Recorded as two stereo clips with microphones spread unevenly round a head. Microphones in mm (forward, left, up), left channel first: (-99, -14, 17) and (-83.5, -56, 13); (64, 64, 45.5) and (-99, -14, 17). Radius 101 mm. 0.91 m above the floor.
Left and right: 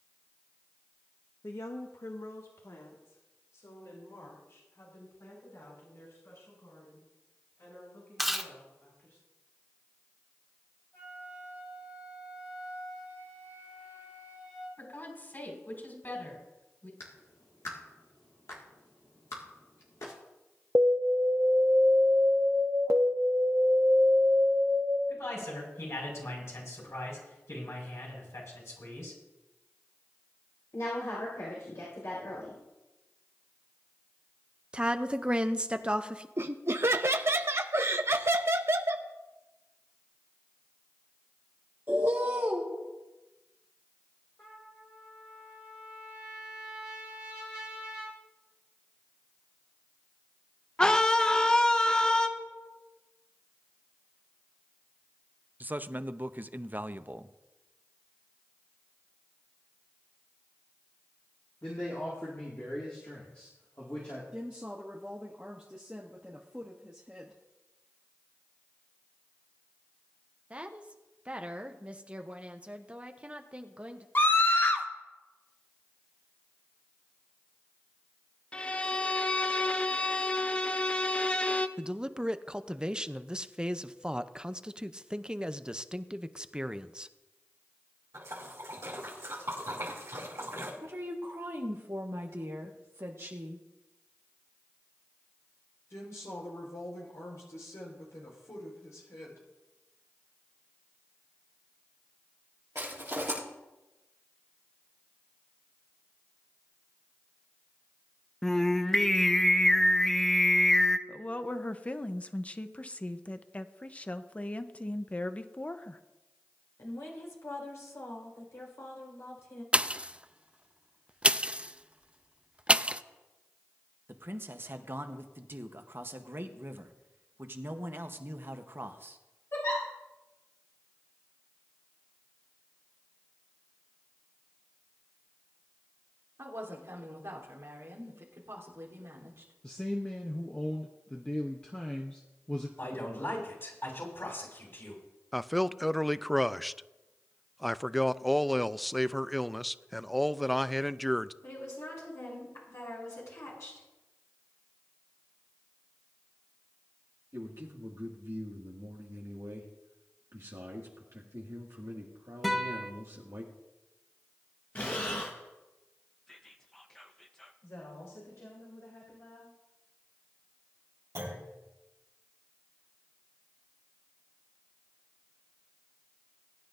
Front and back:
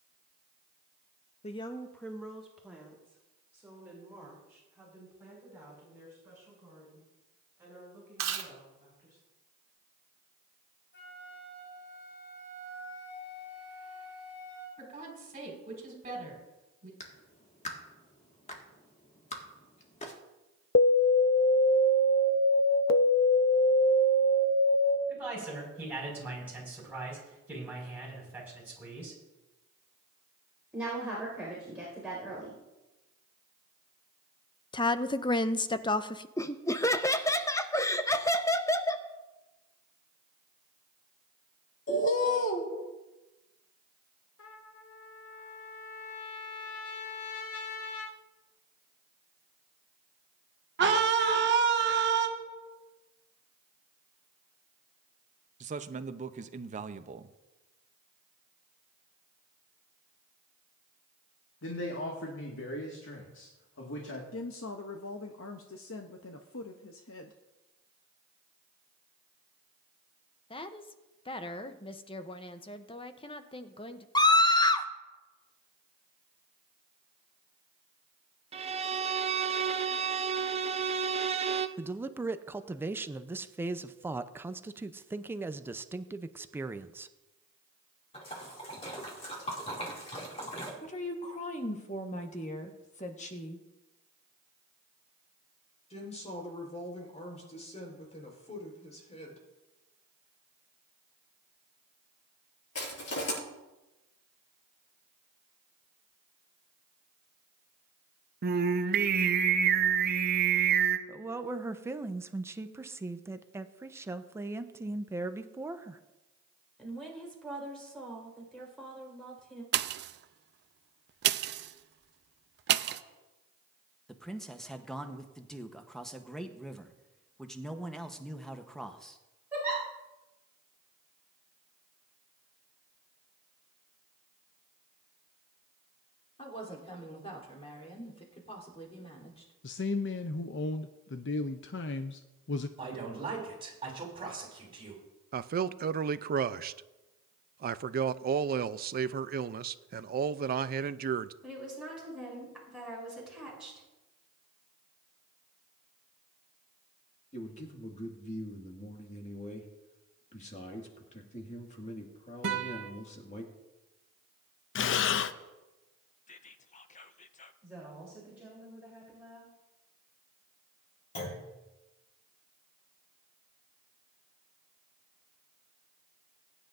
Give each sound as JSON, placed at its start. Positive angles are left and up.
{"t": 1.4, "sound": "a woman speaking", "azimuth_deg": 75, "distance_m": 0.5}
{"t": 8.2, "sound": "chewing", "azimuth_deg": -160, "distance_m": 1.5}
{"t": 10.9, "sound": "a flute", "azimuth_deg": 50, "distance_m": 5.0}
{"t": 14.8, "sound": "a woman speaking", "azimuth_deg": 155, "distance_m": 5.5}
{"t": 17.0, "sound": "a clap", "azimuth_deg": 80, "distance_m": 1.9}
{"t": 20.8, "sound": "an alarm", "azimuth_deg": -10, "distance_m": 0.6}
{"t": 25.1, "sound": "a man speaking", "azimuth_deg": 125, "distance_m": 5.5}
{"t": 30.7, "sound": "a woman speaking", "azimuth_deg": 125, "distance_m": 5.0}
{"t": 34.7, "sound": "a woman speaking", "azimuth_deg": -35, "distance_m": 0.5}
{"t": 36.4, "sound": "laughter", "azimuth_deg": -55, "distance_m": 0.5}
{"t": 41.9, "sound": "a bird", "azimuth_deg": -5, "distance_m": 1.1}
{"t": 44.4, "sound": "a trumpet", "azimuth_deg": 30, "distance_m": 1.7}
{"t": 50.8, "sound": "a scream", "azimuth_deg": -175, "distance_m": 1.8}
{"t": 55.6, "sound": "a man speaking", "azimuth_deg": -115, "distance_m": 0.7}
{"t": 61.6, "sound": "a man speaking", "azimuth_deg": 45, "distance_m": 1.9}
{"t": 64.3, "sound": "a woman speaking", "azimuth_deg": 5, "distance_m": 0.8}
{"t": 70.5, "sound": "a woman speaking", "azimuth_deg": -35, "distance_m": 0.7}
{"t": 74.2, "sound": "a scream", "azimuth_deg": 95, "distance_m": 0.9}
{"t": 78.5, "sound": "a violin", "azimuth_deg": 175, "distance_m": 0.7}
{"t": 81.8, "sound": "a man speaking", "azimuth_deg": -105, "distance_m": 0.6}
{"t": 88.1, "sound": "a splash", "azimuth_deg": -40, "distance_m": 2.5}
{"t": 90.8, "sound": "a woman speaking", "azimuth_deg": -35, "distance_m": 1.3}
{"t": 95.9, "sound": "a woman speaking", "azimuth_deg": 85, "distance_m": 4.5}
{"t": 102.8, "sound": "crushing", "azimuth_deg": 5, "distance_m": 6.0}
{"t": 108.4, "sound": "singing", "azimuth_deg": -165, "distance_m": 0.9}
{"t": 111.1, "sound": "a woman speaking", "azimuth_deg": 155, "distance_m": 0.8}
{"t": 116.8, "sound": "a woman speaking", "azimuth_deg": 115, "distance_m": 4.0}
{"t": 119.7, "sound": "a pop", "azimuth_deg": -135, "distance_m": 0.5}
{"t": 124.1, "sound": "a man speaking", "azimuth_deg": -70, "distance_m": 0.9}
{"t": 129.5, "sound": "a giggle", "azimuth_deg": 125, "distance_m": 7.5}
{"t": 136.4, "sound": "a woman speaking", "azimuth_deg": -40, "distance_m": 3.0}
{"t": 139.6, "sound": "a man speaking", "azimuth_deg": 35, "distance_m": 0.6}
{"t": 142.8, "sound": "a man speaking", "azimuth_deg": 145, "distance_m": 7.5}
{"t": 145.3, "sound": "a man speaking", "azimuth_deg": -155, "distance_m": 0.5}
{"t": 151.4, "sound": "a woman speaking", "azimuth_deg": 120, "distance_m": 7.0}
{"t": 157.3, "sound": "a man speaking", "azimuth_deg": -35, "distance_m": 1.9}
{"t": 162.4, "sound": "a guitar", "azimuth_deg": -160, "distance_m": 1.6}
{"t": 164.8, "sound": "breathing", "azimuth_deg": 40, "distance_m": 0.5}
{"t": 166.3, "sound": "whispering", "azimuth_deg": 30, "distance_m": 0.7}
{"t": 167.6, "sound": "a woman speaking", "azimuth_deg": 125, "distance_m": 3.5}
{"t": 171.2, "sound": "a clunk", "azimuth_deg": -25, "distance_m": 5.0}